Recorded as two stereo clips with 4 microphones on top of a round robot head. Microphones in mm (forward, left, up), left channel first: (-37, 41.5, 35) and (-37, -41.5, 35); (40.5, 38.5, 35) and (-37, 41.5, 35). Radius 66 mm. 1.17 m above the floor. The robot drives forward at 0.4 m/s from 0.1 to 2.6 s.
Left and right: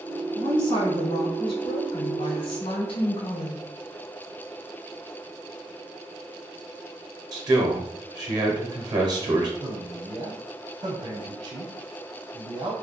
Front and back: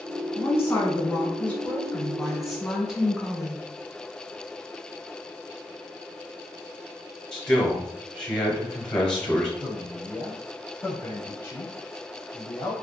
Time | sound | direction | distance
0.3 | a woman speaking | 50° left | 1.4 m
7.3 | a man speaking | 80° right | 0.7 m
9.6 | a man speaking | 60° right | 0.7 m